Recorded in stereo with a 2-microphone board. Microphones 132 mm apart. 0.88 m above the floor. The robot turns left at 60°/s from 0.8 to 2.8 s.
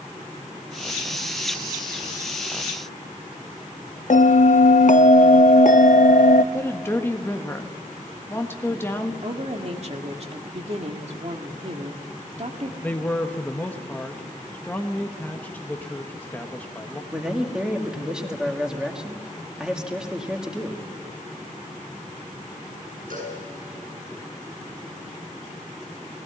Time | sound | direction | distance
4.1 | a bell | 65° left (ahead or behind) | 0.5 m
6.5 | a woman speaking | 15° left (ahead or behind) | 1.5 m
9.2 | a woman speaking | 50° right (ahead or behind) | 1.7 m
12.8 | a man speaking | 10° left (ahead or behind) | 1.2 m
17.1 | a man speaking | 5° right (ahead or behind) | 2 m
23.1 | a cowbell | 75° right (ahead or behind) | 8.5 m